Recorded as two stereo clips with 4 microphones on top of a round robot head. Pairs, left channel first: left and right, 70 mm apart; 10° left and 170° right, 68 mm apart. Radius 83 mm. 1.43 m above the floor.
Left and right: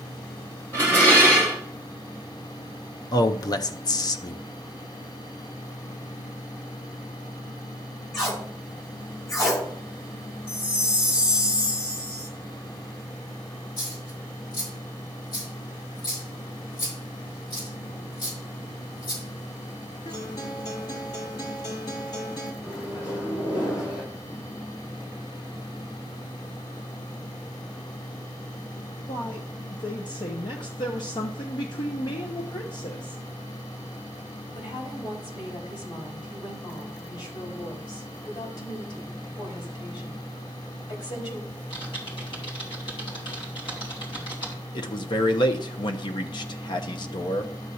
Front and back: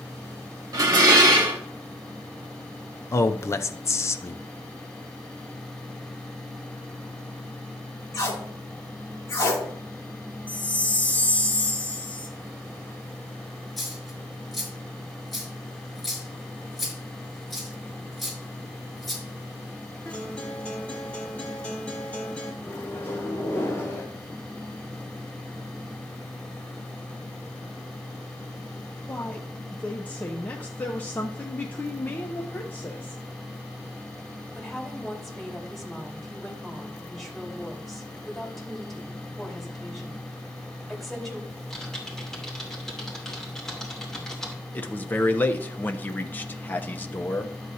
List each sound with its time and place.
0.7 s dishes clattering: 160° left, 1.2 m
3.1 s a man speaking: 60° left, 0.7 m
8.1 s tape being pulled: 55° left, 2.5 m
10.5 s a chime: 75° left, 1.9 m
13.8 s a dropped coin: 100° left, 6 m
20.1 s a guitar: 80° left, 1.4 m
22.6 s a microwave: 65° left, 2 m
29.1 s a woman speaking: 75° left, 0.9 m
34.5 s a woman speaking: 100° left, 4 m
41.5 s typing on a keyboard: 95° left, 2.5 m
44.8 s a man speaking: 75° left, 0.9 m